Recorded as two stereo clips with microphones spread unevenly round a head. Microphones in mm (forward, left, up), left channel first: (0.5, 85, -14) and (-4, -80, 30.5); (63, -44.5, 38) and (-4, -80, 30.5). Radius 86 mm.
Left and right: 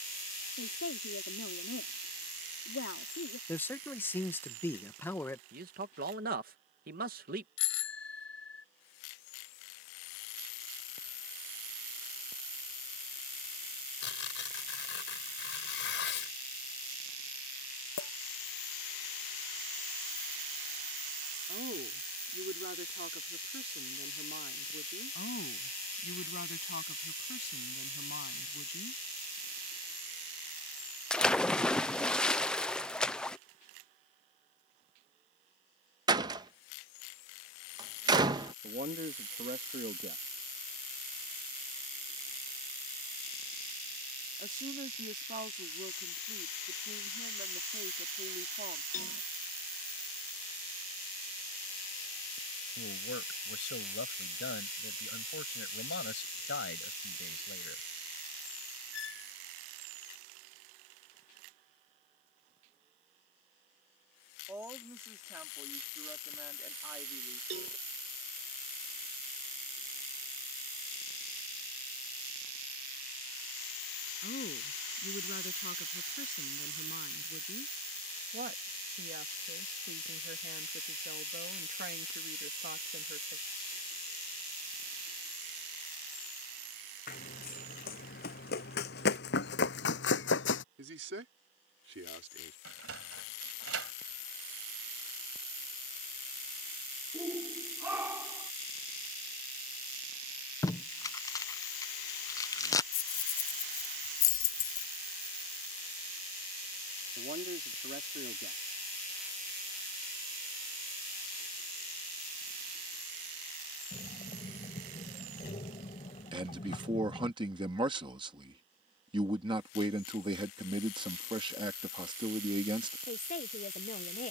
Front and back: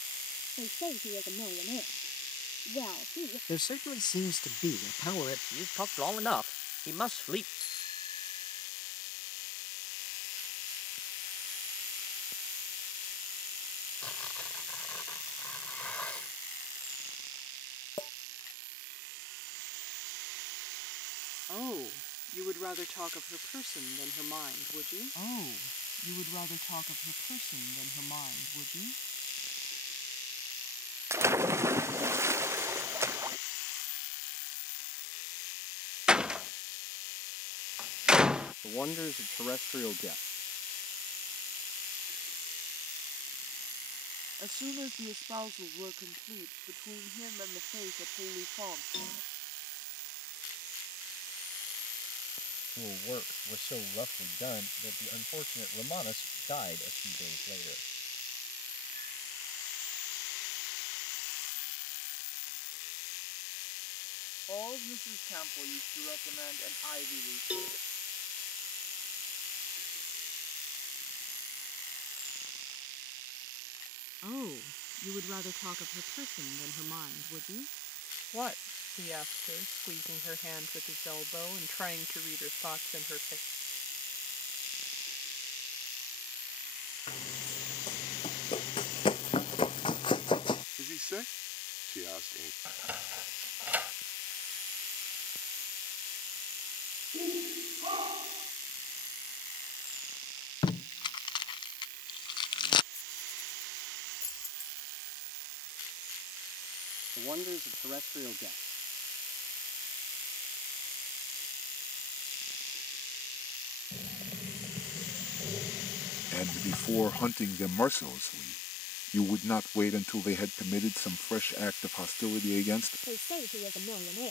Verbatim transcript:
They say he is a millionaire. Well, he... There certainly seems to be a power at... You've talked long enough. He must sleep. Oh, you would rather talk of her person than her mind, would you? Oh, you would rather talk of her person than her mind, would you? The wonders of terrestrial death. As soon as the espousals were complete between him and the faith at Holy Font, her work was so roughly done that the unfortunate Romanus died a few days later. Old Missus Temple used to recommend an ivy leaf. Oh, you would rather talk of her person than her mind, would you? What? He asked her, squeezing her hand with his elbow and trying to read her thoughts in her face. Is he sick? She asked Amy. The wonders of terrestrial death. And before hunting them mercilessly, you would not wait until they had committed some fresh act of hostility against... They say he is a millionaire.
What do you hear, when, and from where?
0.6 s a woman speaking: 85° left
3.5 s a man speaking: 10° left
5.5 s a man speaking: 55° right
7.6 s a bicycle bell: 85° left
14.0 s tearing paper: 110° left
18.0 s a clink: 80° left
21.5 s a woman speaking: 65° right
25.1 s a woman speaking: 60° left
31.1 s a splash: 165° left
36.1 s a door slam: 70° right
38.6 s a man speaking: 50° right
44.4 s a woman speaking: 130° right
48.9 s a cowbell: 40° left
52.8 s a man speaking: 70° left
58.9 s a squeak: 90° left
64.5 s a woman speaking: 15° right
67.5 s a cowbell: 80° right
74.2 s a woman speaking: 130° left
78.3 s a woman speaking: 60° right
87.1 s running footsteps: 45° left; by 90.7 s 70° left
90.8 s a man speaking: 75° right
92.7 s a sliding door: 85° right
97.1 s a shout: 165° right
100.6 s tape being pulled: 20° left
102.9 s keys jangling: 90° left
107.2 s a man speaking: 125° right
113.9 s breathing: 145° left
116.3 s a man speaking: 30° right
123.1 s a woman speaking: 50° left